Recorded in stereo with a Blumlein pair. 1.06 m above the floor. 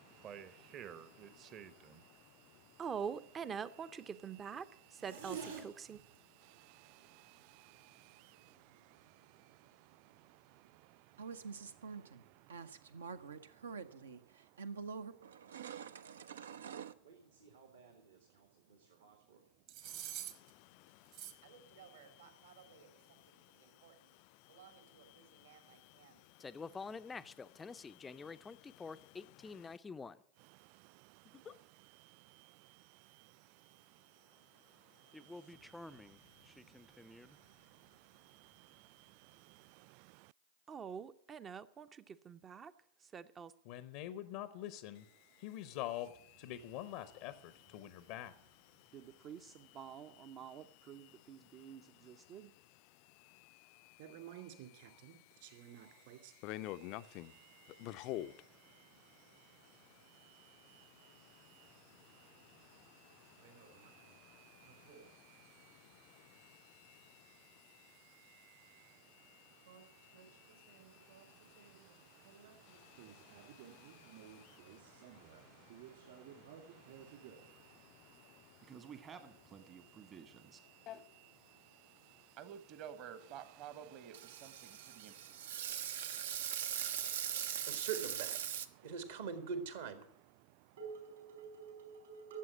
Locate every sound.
0.2 s a man speaking: 35° right, 1.0 m
2.8 s a woman speaking: 20° right, 0.7 m
5.0 s a zipper: 65° right, 4 m
11.2 s a woman speaking: 70° right, 0.9 m
15.2 s crushing: 65° right, 0.5 m
17.0 s a man speaking: 70° right, 2.0 m
19.7 s cutlery clinking: 45° right, 1.4 m
21.4 s a woman speaking: 70° right, 3 m
26.4 s a man speaking: 15° left, 0.5 m
31.2 s a giggle: 25° left, 0.6 m
35.1 s a man speaking: 5° left, 0.6 m
40.7 s a woman speaking: 20° right, 0.6 m
43.6 s a man speaking: 45° left, 0.7 m
48.9 s a woman speaking: 35° right, 0.7 m
54.0 s a man speaking: 50° right, 2.5 m
56.4 s a man speaking: 40° left, 0.5 m
63.4 s a man speaking: 65° right, 4.5 m
69.6 s a woman speaking: 70° right, 3 m
72.9 s a man speaking: 55° right, 3 m
78.6 s a man speaking: 30° right, 1.2 m
80.9 s a drawer: 35° left, 0.8 m
82.4 s a woman speaking: 40° right, 1.3 m
84.1 s frying: 60° right, 0.7 m
87.7 s a man speaking: 60° right, 1.7 m
90.8 s dishes clattering: 65° right, 4.5 m